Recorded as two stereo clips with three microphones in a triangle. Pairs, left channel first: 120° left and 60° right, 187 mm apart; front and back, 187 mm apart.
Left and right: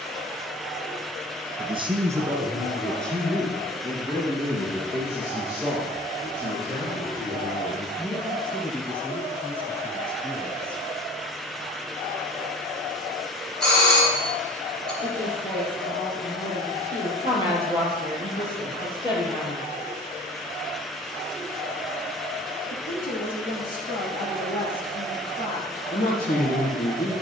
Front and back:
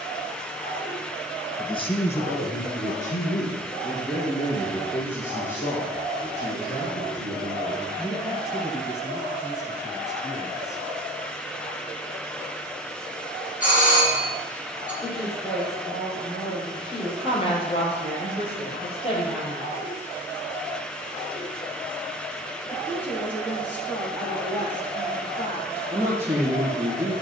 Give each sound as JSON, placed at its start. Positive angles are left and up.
{"t": 1.6, "sound": "a man speaking", "azimuth_deg": -45, "distance_m": 1.5}
{"t": 8.0, "sound": "a man speaking", "azimuth_deg": 50, "distance_m": 1.3}
{"t": 13.6, "sound": "a doorbell", "azimuth_deg": 35, "distance_m": 4.5}
{"t": 15.0, "sound": "a woman speaking", "azimuth_deg": 90, "distance_m": 3.0}
{"t": 17.2, "sound": "a woman speaking", "azimuth_deg": 55, "distance_m": 4.0}
{"t": 22.7, "sound": "a woman speaking", "azimuth_deg": 80, "distance_m": 4.5}
{"t": 25.9, "sound": "a man speaking", "azimuth_deg": 105, "distance_m": 2.0}